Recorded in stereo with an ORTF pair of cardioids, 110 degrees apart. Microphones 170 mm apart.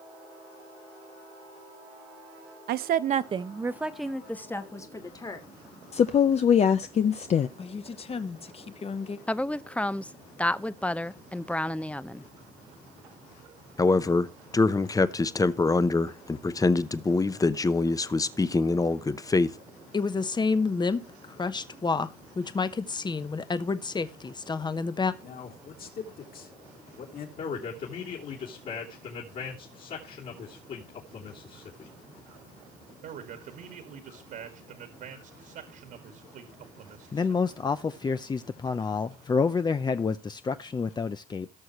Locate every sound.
2.7 s a woman speaking: 70° right, 0.7 m; by 5.5 s 25° left, 1.8 m
5.9 s a woman speaking: 40° left, 0.6 m
7.6 s a woman speaking: 35° left, 1.2 m
9.3 s a woman speaking: 5° left, 0.6 m
13.8 s a man speaking: 20° left, 0.8 m
19.9 s a woman speaking: 25° left, 0.9 m
25.2 s a man speaking: 60° left, 3.5 m
27.4 s a man speaking: 55° left, 3 m
33.0 s a man speaking: 60° right, 2 m
37.1 s a man speaking: 25° left, 0.5 m